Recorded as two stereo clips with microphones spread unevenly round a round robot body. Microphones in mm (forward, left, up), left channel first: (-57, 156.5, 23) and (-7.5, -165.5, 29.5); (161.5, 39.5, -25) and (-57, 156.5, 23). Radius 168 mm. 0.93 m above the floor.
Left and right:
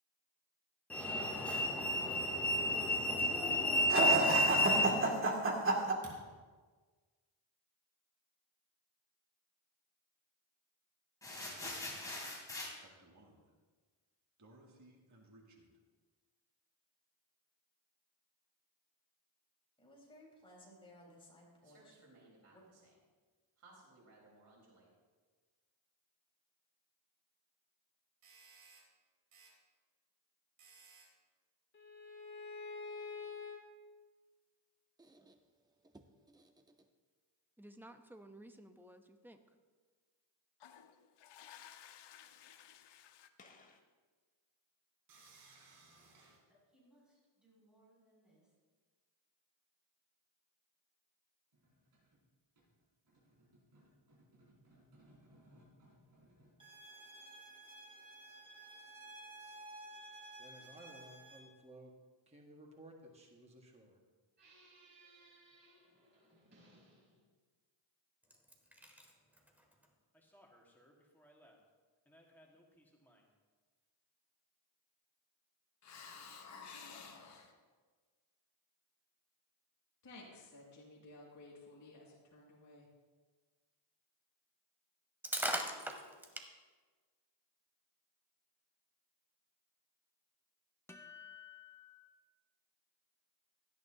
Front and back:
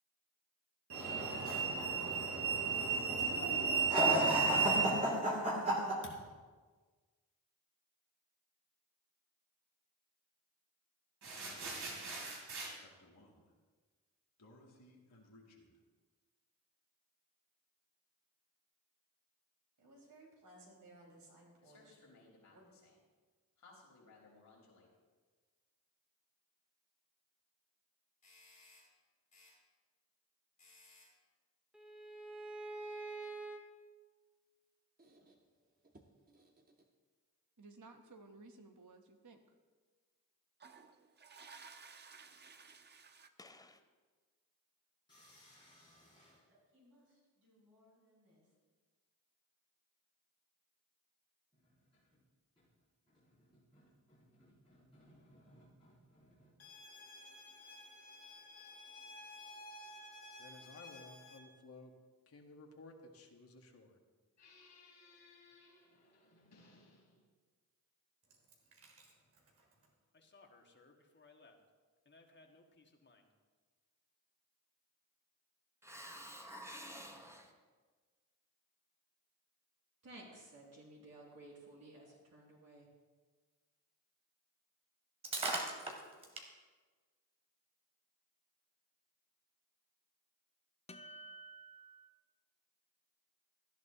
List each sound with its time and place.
0.9 s a fire alarm: straight behind, 1.9 m
3.9 s laughter: 135° right, 2.5 m
6.0 s a thud: 15° right, 2.5 m
11.2 s crumpling: straight behind, 2.5 m
12.8 s a man speaking: 40° right, 2 m
19.8 s a woman speaking: 175° left, 4.5 m
21.6 s a man speaking: 30° right, 4 m
28.2 s a doorbell: 95° right, 3.5 m
31.7 s a violin: 60° left, 1.3 m
35.0 s a squeak: 160° right, 0.6 m
37.6 s a woman speaking: 165° right, 0.8 m
40.6 s a toilet flushing: 105° left, 0.8 m
43.4 s a gunshot: 55° left, 0.7 m
45.1 s sawing: 110° right, 3.5 m
46.5 s a woman speaking: 170° right, 6.5 m
51.5 s cutlery clinking: 105° right, 6.5 m
56.6 s a violin: 5° right, 2 m
60.4 s a man speaking: 10° right, 1.5 m
64.4 s a squeak: 20° right, 5 m
68.2 s a dropped coin: 165° right, 1.4 m
70.1 s a man speaking: 15° left, 1.6 m
75.8 s a hiss: 65° left, 1.3 m
80.0 s a woman speaking: 130° left, 2 m
85.2 s breaking glass: 160° right, 0.9 m
90.9 s a guitar: 20° left, 0.7 m